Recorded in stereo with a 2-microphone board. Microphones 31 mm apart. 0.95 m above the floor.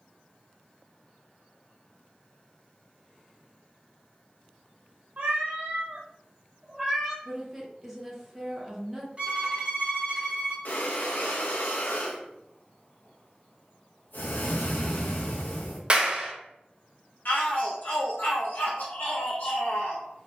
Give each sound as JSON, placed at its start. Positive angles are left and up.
{"t": 5.2, "sound": "a cat meowing", "side_deg": -50, "distance_m": 0.8}
{"t": 7.2, "sound": "a woman speaking", "side_deg": -5, "distance_m": 0.6}
{"t": 9.2, "sound": "a violin", "side_deg": -35, "distance_m": 1.5}
{"t": 10.7, "sound": "breathing", "side_deg": 70, "distance_m": 0.6}
{"t": 15.9, "sound": "a clap", "side_deg": -35, "distance_m": 0.7}
{"t": 17.2, "sound": "a shout", "side_deg": 65, "distance_m": 0.5}